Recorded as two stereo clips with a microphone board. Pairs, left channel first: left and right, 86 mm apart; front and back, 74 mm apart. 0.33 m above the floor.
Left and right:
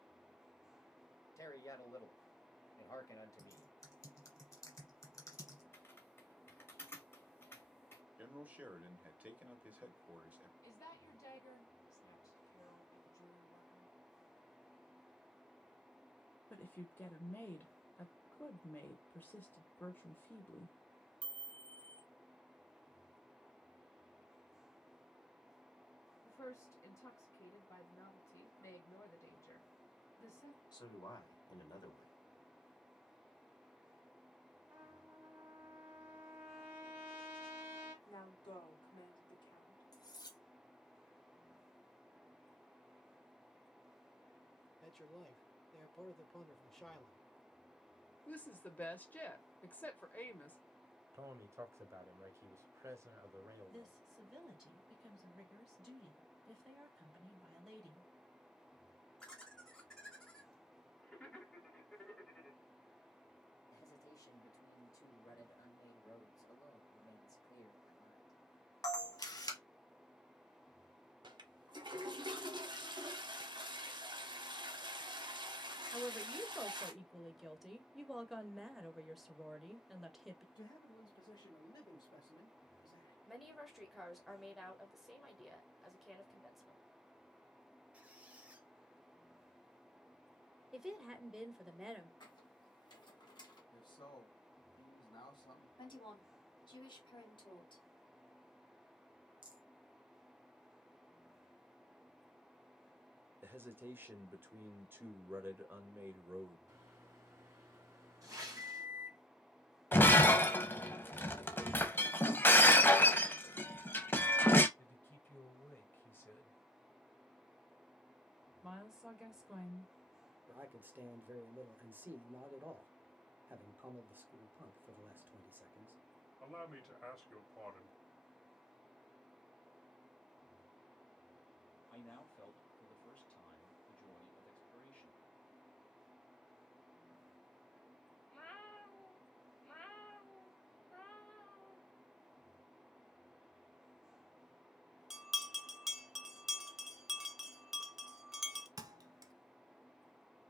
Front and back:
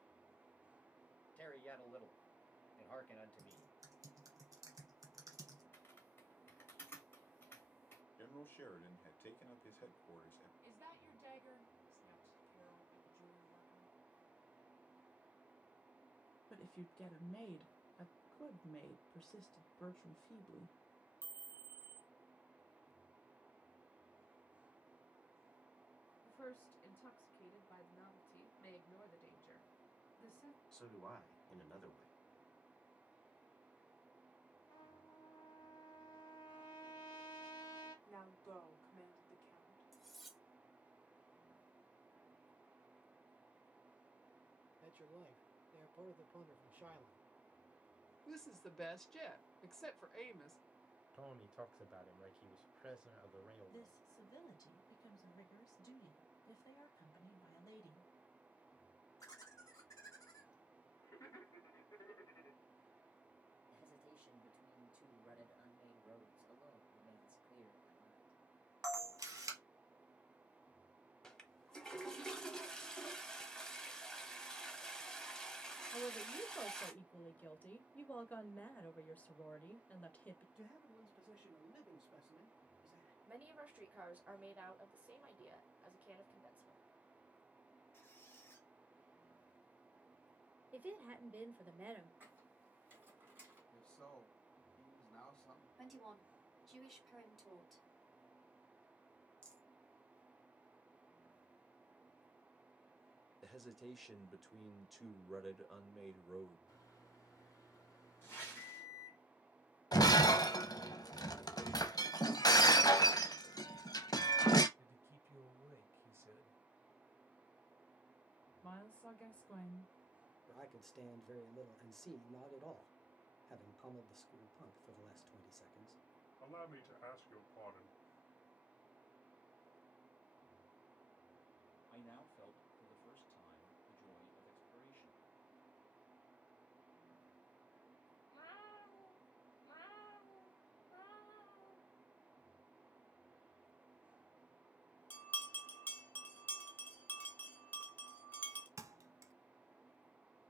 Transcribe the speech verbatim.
Tarry yet a little, and hearken unto me. General Sheridan had taken up his headquarters at... Is that your dagger? Snapped Carol with the jewelry weapon. But if you'd get a maid, a good maid, persisted Bertram feebly. The first, intoxicated by the novelty, may ignore the danger. The second... So do I, in another way. Now go, commanded the Count. That's your life. They are part of the plunder from Shiloh. This is the best yet, except for Amos. Tony talks about him like he was president of the railroad. This civility becomes a rigorous duty if they are accompanied by a lady. Hesitation between two rutted, unmade roads alone remains clear in my mind. However, you folks are equally guilty. You've all gone mad over your sorority and left hippie. To have in one's possession a living specimen is that... Many of our streetcars are made out of the same idea as a can of condensed milk. If it hadn't been for the meadow. If so, he is now something. twenty-one. Jewish poem taught. The hesitation between two rutted, unmade roads. Did it keep you awake, he said. Miles saw Gascoigne. I can stand very little and see not at all, having pummeled the school punk for the last twenty seconds. Allow me to ask your pardon. I now felt for the first time the joy of exploration.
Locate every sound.
1.4 s a man speaking: 60° left, 1.1 m
3.4 s typing on a keyboard: 140° left, 1.4 m
5.7 s typing on a keyboard: 40° left, 1.3 m
8.2 s a man speaking: 35° right, 1.0 m
10.6 s a woman speaking: 125° left, 2.5 m
16.5 s a woman speaking: 65° left, 1.1 m
21.2 s a chime: 155° left, 1.7 m
26.2 s a woman speaking: 50° left, 2 m
30.7 s a man speaking: 80° left, 2 m
34.7 s a trumpet: 25° right, 1.9 m
38.0 s a woman speaking: 95° left, 2.5 m
39.9 s cutlery clinking: 90° left, 0.9 m
44.8 s a man speaking: 170° left, 0.8 m
48.3 s a woman speaking: 70° left, 0.9 m
51.1 s a man speaking: 110° right, 1.0 m
53.7 s a woman speaking: 25° right, 2.0 m
59.2 s laughter: 5° left, 1.5 m
63.7 s a man speaking: 115° left, 2.0 m
68.8 s a camera shutter: 135° left, 1.5 m
71.2 s a toilet flushing: 80° right, 1.0 m
75.9 s a woman speaking: 10° right, 0.9 m
80.5 s a man speaking: 100° left, 1.4 m
83.3 s a woman speaking: 175° right, 1.2 m
87.9 s a squeak: 30° right, 0.9 m
90.7 s a woman speaking: 160° right, 0.9 m
92.2 s a squeak: 120° left, 2 m
93.7 s a man speaking: 75° left, 2.0 m
95.8 s a woman speaking: 90° left, 2.5 m
99.4 s a rattle: 75° right, 1.7 m
103.4 s a man speaking: 90° right, 0.9 m
106.7 s a microwave: 35° right, 1.9 m
108.2 s a whoosh: 55° right, 1.8 m
109.9 s breaking glass: 25° left, 0.7 m
114.8 s a man speaking: 145° left, 1.1 m
118.6 s a woman speaking: 20° right, 1.1 m
120.5 s a man speaking: 80° right, 0.8 m
126.4 s a man speaking: 5° right, 2 m
131.9 s a man speaking: 30° left, 1.5 m
138.3 s a cat meowing: 10° left, 0.9 m
145.1 s a bell: 10° right, 0.7 m
148.8 s a thud: 130° right, 0.5 m